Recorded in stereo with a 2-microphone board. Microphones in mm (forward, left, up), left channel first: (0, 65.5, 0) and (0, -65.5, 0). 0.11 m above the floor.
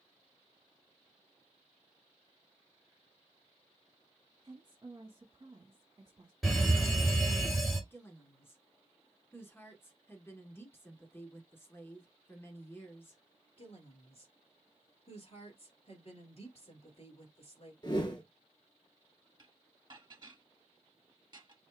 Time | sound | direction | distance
4.4 | a woman speaking | 35° right (ahead or behind) | 1.4 m
6.4 | a fire alarm | centre (ahead or behind) | 2.5 m
7.9 | a woman speaking | 20° left (ahead or behind) | 1.2 m
13.6 | a woman speaking | 50° left (ahead or behind) | 2 m
17.8 | a whoosh | 35° left (ahead or behind) | 1.1 m
19.4 | dishes clattering | 35° right (ahead or behind) | 1.5 m